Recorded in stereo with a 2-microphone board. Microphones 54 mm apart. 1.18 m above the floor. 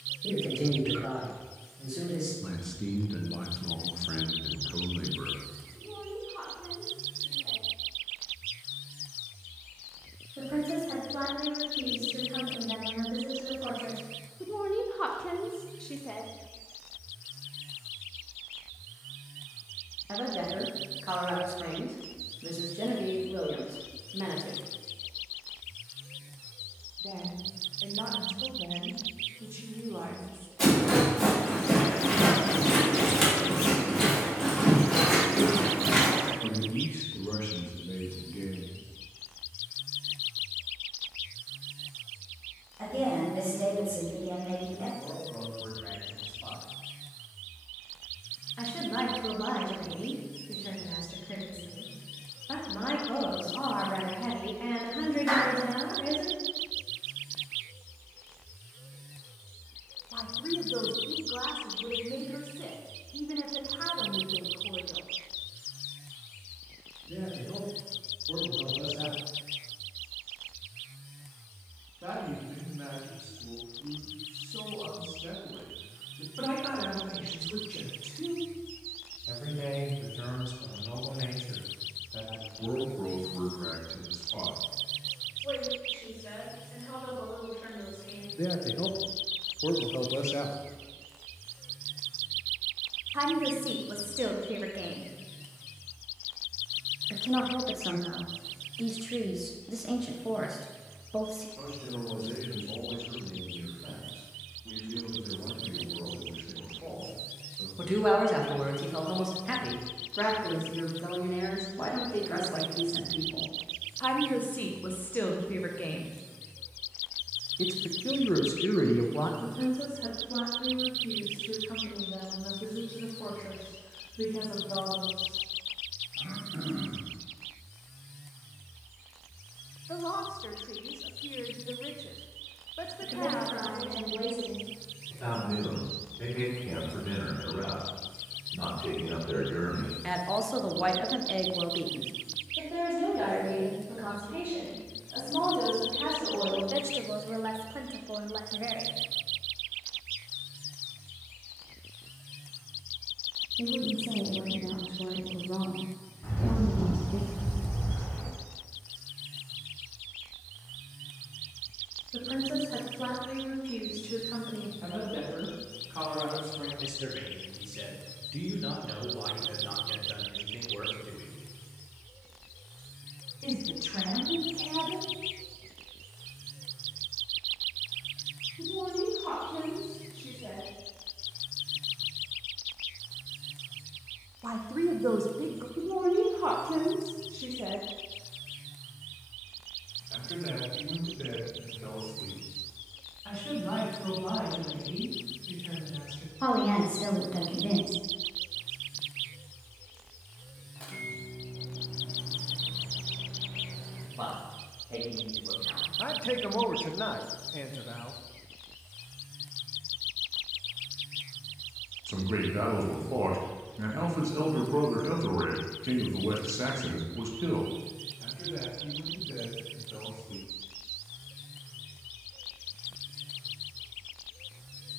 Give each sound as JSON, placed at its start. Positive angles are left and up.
{"t": 0.2, "sound": "a man speaking", "side_deg": -5, "distance_m": 1.8}
{"t": 2.4, "sound": "a man speaking", "side_deg": 5, "distance_m": 0.8}
{"t": 5.8, "sound": "a woman speaking", "side_deg": -10, "distance_m": 2.0}
{"t": 10.4, "sound": "a woman speaking", "side_deg": -70, "distance_m": 2.5}
{"t": 14.4, "sound": "a woman speaking", "side_deg": 15, "distance_m": 0.5}
{"t": 20.1, "sound": "a woman speaking", "side_deg": -55, "distance_m": 1.2}
{"t": 27.0, "sound": "a woman speaking", "side_deg": -55, "distance_m": 1.0}
{"t": 30.6, "sound": "a rattle", "side_deg": 10, "distance_m": 2.0}
{"t": 36.4, "sound": "a man speaking", "side_deg": 45, "distance_m": 1.1}
{"t": 42.8, "sound": "a woman speaking", "side_deg": -70, "distance_m": 2.0}
{"t": 45.0, "sound": "a man speaking", "side_deg": 30, "distance_m": 2.0}
{"t": 48.6, "sound": "a woman speaking", "side_deg": 25, "distance_m": 1.4}
{"t": 55.3, "sound": "a clap", "side_deg": 5, "distance_m": 2.5}
{"t": 60.1, "sound": "a woman speaking", "side_deg": 35, "distance_m": 0.8}
{"t": 67.1, "sound": "a man speaking", "side_deg": -5, "distance_m": 3.0}
{"t": 72.0, "sound": "a woman speaking", "side_deg": -55, "distance_m": 1.5}
{"t": 76.4, "sound": "a woman speaking", "side_deg": 5, "distance_m": 2.5}
{"t": 79.3, "sound": "a man speaking", "side_deg": 0, "distance_m": 1.5}
{"t": 82.6, "sound": "a man speaking", "side_deg": 10, "distance_m": 2.0}
{"t": 85.4, "sound": "a woman speaking", "side_deg": 40, "distance_m": 2.0}
{"t": 88.3, "sound": "a man speaking", "side_deg": 70, "distance_m": 0.6}
{"t": 93.1, "sound": "a woman speaking", "side_deg": -50, "distance_m": 0.7}
{"t": 97.1, "sound": "a woman speaking", "side_deg": -5, "distance_m": 0.5}
{"t": 101.6, "sound": "a man speaking", "side_deg": -55, "distance_m": 2.5}
{"t": 107.8, "sound": "a man speaking", "side_deg": -10, "distance_m": 1.0}
{"t": 110.2, "sound": "a woman speaking", "side_deg": 55, "distance_m": 1.2}
{"t": 114.0, "sound": "a woman speaking", "side_deg": 35, "distance_m": 0.7}
{"t": 117.6, "sound": "a man speaking", "side_deg": 75, "distance_m": 0.7}
{"t": 119.4, "sound": "a woman speaking", "side_deg": 45, "distance_m": 1.3}
{"t": 126.2, "sound": "throat clearing", "side_deg": -50, "distance_m": 1.3}
{"t": 129.9, "sound": "a woman speaking", "side_deg": 60, "distance_m": 0.6}
{"t": 133.0, "sound": "a woman speaking", "side_deg": -45, "distance_m": 1.1}
{"t": 135.1, "sound": "a man speaking", "side_deg": 25, "distance_m": 2.5}
{"t": 140.0, "sound": "a woman speaking", "side_deg": 0, "distance_m": 0.5}
{"t": 142.6, "sound": "a woman speaking", "side_deg": -40, "distance_m": 3.0}
{"t": 146.7, "sound": "a woman speaking", "side_deg": -60, "distance_m": 0.6}
{"t": 153.6, "sound": "a woman speaking", "side_deg": 50, "distance_m": 0.8}
{"t": 156.2, "sound": "a bird", "side_deg": 50, "distance_m": 2.0}
{"t": 162.1, "sound": "a woman speaking", "side_deg": 15, "distance_m": 1.4}
{"t": 164.8, "sound": "a woman speaking", "side_deg": -50, "distance_m": 1.7}
{"t": 166.8, "sound": "a man speaking", "side_deg": -10, "distance_m": 1.2}
{"t": 173.4, "sound": "a woman speaking", "side_deg": -65, "distance_m": 1.4}
{"t": 178.6, "sound": "a woman speaking", "side_deg": 20, "distance_m": 1.8}
{"t": 184.4, "sound": "a woman speaking", "side_deg": -80, "distance_m": 0.6}
{"t": 185.8, "sound": "a woman speaking", "side_deg": -80, "distance_m": 0.6}
{"t": 190.1, "sound": "a man speaking", "side_deg": -5, "distance_m": 3.0}
{"t": 193.2, "sound": "a woman speaking", "side_deg": 15, "distance_m": 2.0}
{"t": 196.4, "sound": "a woman speaking", "side_deg": 25, "distance_m": 1.1}
{"t": 200.8, "sound": "a microwave", "side_deg": 25, "distance_m": 1.2}
{"t": 204.2, "sound": "a man speaking", "side_deg": -65, "distance_m": 1.5}
{"t": 206.0, "sound": "a man speaking", "side_deg": 35, "distance_m": 0.5}
{"t": 212.1, "sound": "a man speaking", "side_deg": -85, "distance_m": 0.9}
{"t": 218.2, "sound": "a man speaking", "side_deg": -5, "distance_m": 1.7}